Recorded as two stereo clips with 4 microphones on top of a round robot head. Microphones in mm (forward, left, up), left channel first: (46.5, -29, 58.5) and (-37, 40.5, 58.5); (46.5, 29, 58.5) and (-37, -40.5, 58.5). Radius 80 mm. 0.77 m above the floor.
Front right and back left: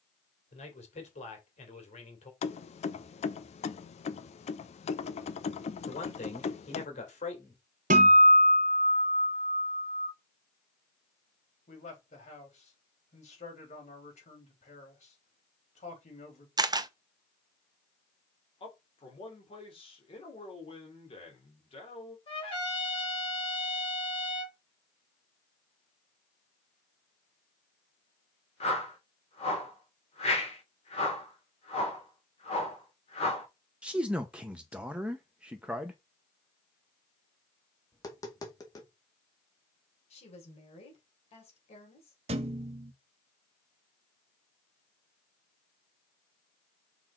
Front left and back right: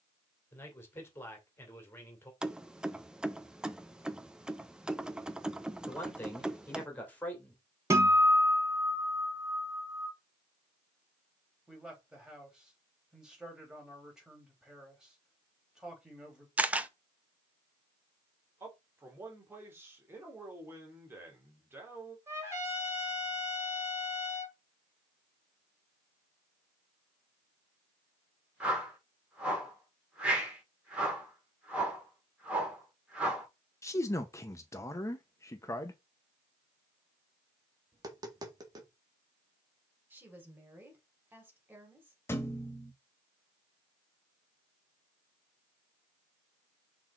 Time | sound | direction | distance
0.5 | a man speaking | 30° right | 2.5 m
2.4 | keys jangling | 55° right | 0.6 m
5.9 | a man speaking | 35° right | 3 m
7.9 | a guitar | 155° left | 1.0 m
11.7 | a man speaking | 55° right | 3.5 m
16.6 | a camera shutter | 150° left | 0.7 m
18.6 | a man speaking | 70° right | 3 m
22.3 | a trumpet | 75° right | 4.5 m
28.6 | a whoosh | 60° right | 3 m
33.8 | a man speaking | 70° left | 0.8 m
37.9 | tapping | 90° right | 2 m
40.1 | a woman speaking | 65° right | 3.5 m
42.3 | a thud | 110° left | 1.0 m